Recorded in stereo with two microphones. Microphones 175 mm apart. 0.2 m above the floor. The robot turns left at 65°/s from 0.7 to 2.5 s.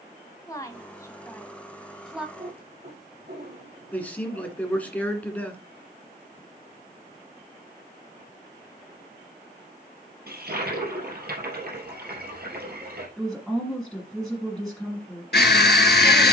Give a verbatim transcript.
Why, she cried. Fluffy? They seemed like they were scared to death. It was almost a physical discomfort.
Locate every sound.
0.5 s a woman speaking: 20° left (ahead or behind), 1.0 m; by 2.3 s 5° right (ahead or behind), 1.0 m
2.4 s a cat meowing: 55° right (ahead or behind), 6 m; by 4.9 s 65° right (ahead or behind), 6 m
3.9 s a man speaking: 10° left (ahead or behind), 1.8 m
10.3 s a toilet flushing: 65° right (ahead or behind), 3 m
13.2 s a woman speaking: centre (ahead or behind), 1.7 m
15.3 s crushing: 75° left (ahead or behind), 0.7 m